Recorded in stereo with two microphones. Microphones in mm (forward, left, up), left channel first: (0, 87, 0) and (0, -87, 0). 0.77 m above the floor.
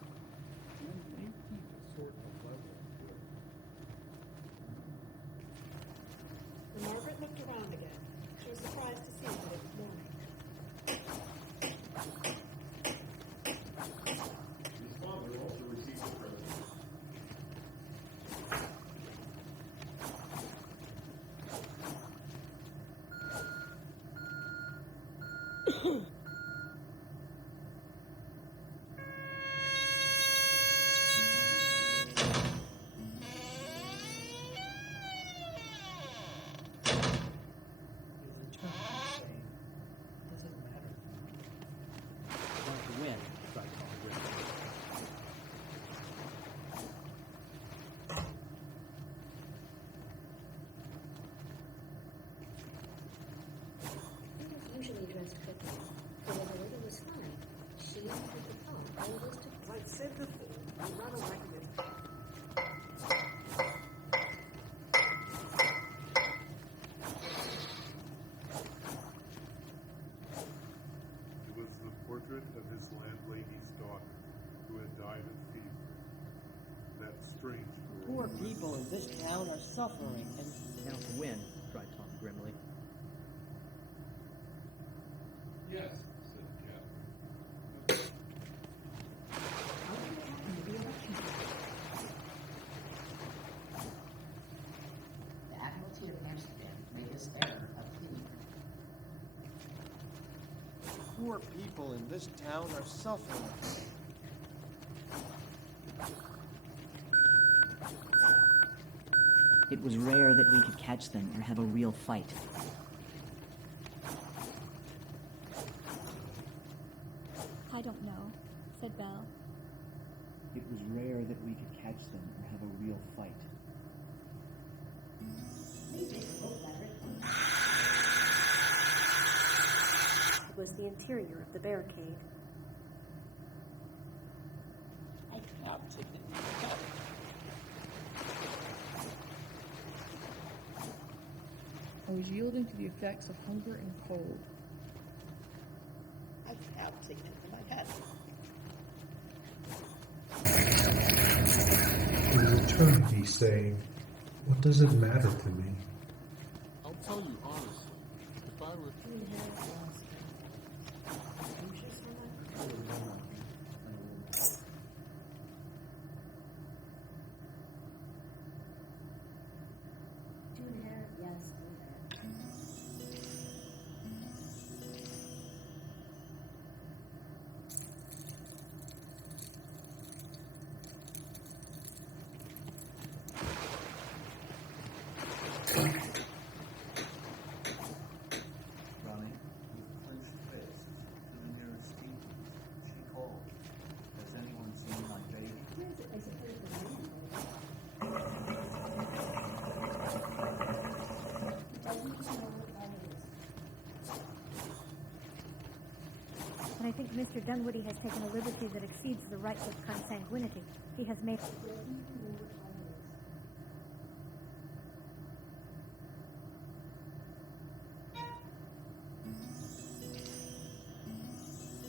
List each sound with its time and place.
0.8 s a man speaking: 15° left (ahead or behind), 1.2 m; by 6.6 s 45° left (ahead or behind), 8.5 m
6.7 s a woman speaking: 45° left (ahead or behind), 2.5 m
10.9 s a gunshot: 45° right (ahead or behind), 1.7 m
14.8 s a man speaking: 70° left (ahead or behind), 6.5 m
18.5 s a door slam: 10° right (ahead or behind), 9 m
23.1 s an alarm: 45° left (ahead or behind), 9.5 m
25.7 s a cough: 40° left (ahead or behind), 0.5 m
29.0 s a trumpet: 80° right, 0.7 m
32.1 s a door slam: 5° right (ahead or behind), 2 m
38.2 s a man speaking: 45° left (ahead or behind), 3.5 m
42.6 s a man speaking: 35° right (ahead or behind), 1.6 m
48.1 s a door slam: 15° right (ahead or behind), 2.5 m
54.4 s a woman speaking: 60° left (ahead or behind), 2.5 m
59.6 s a man speaking: 15° right (ahead or behind), 2.5 m
61.8 s hammering: 20° left (ahead or behind), 3 m
67.2 s a drill: centre (ahead or behind), 10 m
71.5 s a man speaking: 15° left (ahead or behind), 2 m
77.9 s a man speaking: 40° left (ahead or behind), 1.1 m
80.8 s a man speaking: 5° left (ahead or behind), 1.0 m
85.7 s a man speaking: 65° left (ahead or behind), 7 m
87.9 s a snare drum: 70° left (ahead or behind), 1.1 m
89.8 s a man speaking: 40° left (ahead or behind), 7.5 m
95.5 s a man speaking: 25° right (ahead or behind), 7 m
97.4 s tapping: 10° left (ahead or behind), 1.2 m
101.0 s a man speaking: centre (ahead or behind), 1.4 m
103.6 s a gunshot: 20° left (ahead or behind), 7.5 m
107.1 s an alarm: 40° left (ahead or behind), 0.9 m
109.7 s a man speaking: centre (ahead or behind), 0.7 m
116.0 s keys jangling: 20° left (ahead or behind), 5 m
117.7 s a woman speaking: 30° right (ahead or behind), 0.6 m
120.5 s a man speaking: 50° right (ahead or behind), 1.1 m
125.9 s a woman speaking: 40° left (ahead or behind), 5 m
127.2 s a hair dryer: 80° right, 1.4 m
130.5 s a woman speaking: 15° right (ahead or behind), 1.4 m
135.3 s a man speaking: 35° left (ahead or behind), 1.6 m
142.1 s a woman speaking: 60° right (ahead or behind), 0.8 m
146.4 s a man speaking: 45° left (ahead or behind), 1.4 m
150.4 s a bird: 60° right (ahead or behind), 0.6 m
152.3 s a man speaking: 75° right (ahead or behind), 2.5 m
156.8 s a man speaking: 30° left (ahead or behind), 0.7 m
159.0 s a woman speaking: 55° right (ahead or behind), 2.5 m
162.4 s a man speaking: 70° right (ahead or behind), 4.5 m
164.3 s cutlery clinking: 15° right (ahead or behind), 0.5 m
170.6 s a woman speaking: 55° left (ahead or behind), 2 m
172.1 s tapping: 40° left (ahead or behind), 6.5 m
177.7 s keys jangling: 85° right, 3 m
183.4 s a splash: 60° left (ahead or behind), 8.5 m
186.1 s a gunshot: 85° left, 0.6 m
189.0 s a man speaking: 20° left (ahead or behind), 3.5 m
195.8 s a woman speaking: 65° right (ahead or behind), 2.5 m
198.0 s boiling: 15° left (ahead or behind), 4 m
201.7 s a woman speaking: 25° left (ahead or behind), 6.5 m
206.8 s a woman speaking: 15° left (ahead or behind), 1.0 m
211.5 s a woman speaking: 20° left (ahead or behind), 8.5 m
218.1 s a violin: 5° right (ahead or behind), 3 m